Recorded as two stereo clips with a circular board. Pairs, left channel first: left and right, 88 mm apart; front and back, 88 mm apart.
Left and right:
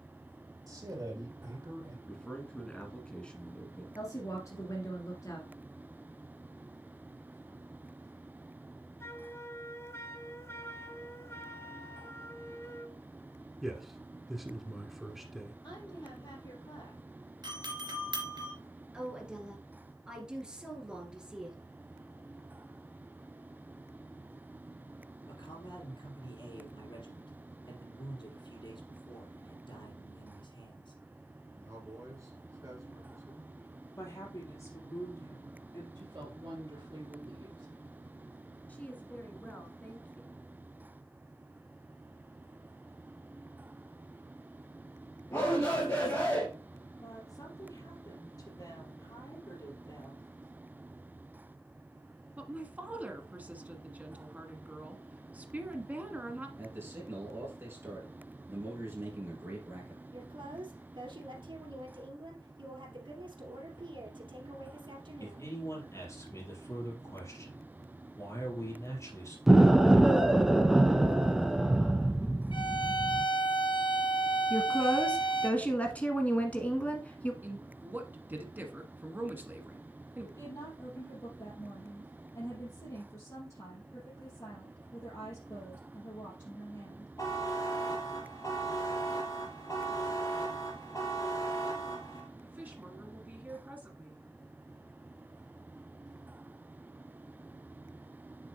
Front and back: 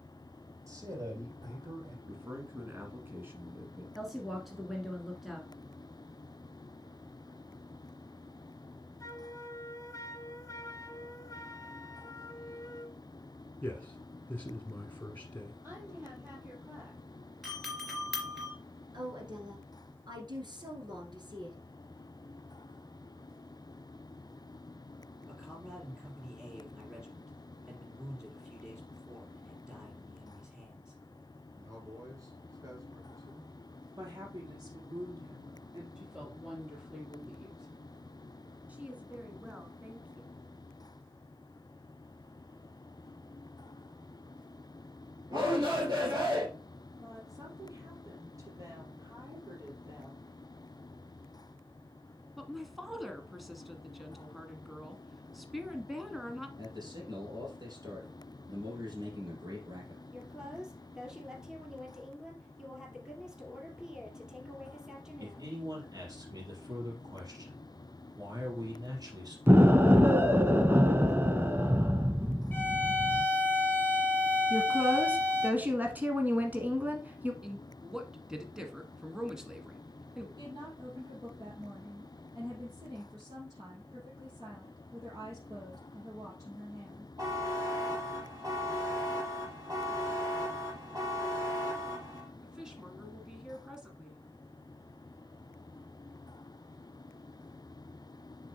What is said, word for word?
Say that over again. Referring to an application that had been... Elsie walked to the window and looked out. Yes, this is my first day. I'm going to pack your car. Oh, Adela, I do so long to see it. A comrade in Company A of my regiment had been wounded a few days before and died in his hands. How boys? Status emergency? My happiness would wound him, and he felt wonderfully relieved. She is very well, thank you. But something happened to them, hybrided them. But my father, persisted the gentle-hearted girl. Spear and banner are not... At the signal, off they started. The motor is making a great racket. Your clothes, those you left here when you went to England, you will have the goodness to order Pierre to take away this afternoon. If anyone asks me the further question, why are we naturally... Your clothes, those you left here when you went to England, you... In what did it differ from Roman slavery? He had not opened the book that morning, and had been sitting for some time perfectly silent, with her eyes closed and her watch in her hand. The fishmonger will be here presently.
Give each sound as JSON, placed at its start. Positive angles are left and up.
{"t": 0.7, "sound": "a man speaking", "azimuth_deg": -135, "distance_m": 4.0}
{"t": 2.0, "sound": "a man speaking", "azimuth_deg": 155, "distance_m": 1.7}
{"t": 4.0, "sound": "a woman speaking", "azimuth_deg": 90, "distance_m": 1.3}
{"t": 9.0, "sound": "a flute", "azimuth_deg": 35, "distance_m": 0.5}
{"t": 13.6, "sound": "a man speaking", "azimuth_deg": -10, "distance_m": 1.1}
{"t": 15.6, "sound": "a woman speaking", "azimuth_deg": 115, "distance_m": 4.0}
{"t": 17.4, "sound": "a doorbell", "azimuth_deg": -85, "distance_m": 2.5}
{"t": 18.9, "sound": "a woman speaking", "azimuth_deg": -170, "distance_m": 2.0}
{"t": 25.3, "sound": "a man speaking", "azimuth_deg": 100, "distance_m": 3.5}
{"t": 31.6, "sound": "a man speaking", "azimuth_deg": -140, "distance_m": 2.5}
{"t": 34.0, "sound": "a woman speaking", "azimuth_deg": 140, "distance_m": 3.5}
{"t": 36.0, "sound": "a woman speaking", "azimuth_deg": -105, "distance_m": 2.5}
{"t": 38.7, "sound": "a woman speaking", "azimuth_deg": 135, "distance_m": 1.6}
{"t": 45.3, "sound": "a shout", "azimuth_deg": 145, "distance_m": 2.0}
{"t": 47.0, "sound": "a woman speaking", "azimuth_deg": 135, "distance_m": 4.0}
{"t": 52.4, "sound": "a woman speaking", "azimuth_deg": -95, "distance_m": 1.0}
{"t": 56.6, "sound": "a man speaking", "azimuth_deg": -150, "distance_m": 3.0}
{"t": 60.1, "sound": "a woman speaking", "azimuth_deg": -100, "distance_m": 2.5}
{"t": 65.2, "sound": "a man speaking", "azimuth_deg": 140, "distance_m": 3.5}
{"t": 69.5, "sound": "an explosion", "azimuth_deg": -170, "distance_m": 0.7}
{"t": 72.5, "sound": "a violin", "azimuth_deg": 65, "distance_m": 0.8}
{"t": 74.5, "sound": "a woman speaking", "azimuth_deg": 140, "distance_m": 1.1}
{"t": 77.4, "sound": "a man speaking", "azimuth_deg": -105, "distance_m": 1.1}
{"t": 80.4, "sound": "a woman speaking", "azimuth_deg": 135, "distance_m": 3.5}
{"t": 87.2, "sound": "a buzzer", "azimuth_deg": 135, "distance_m": 4.0}
{"t": 92.4, "sound": "a woman speaking", "azimuth_deg": -110, "distance_m": 1.6}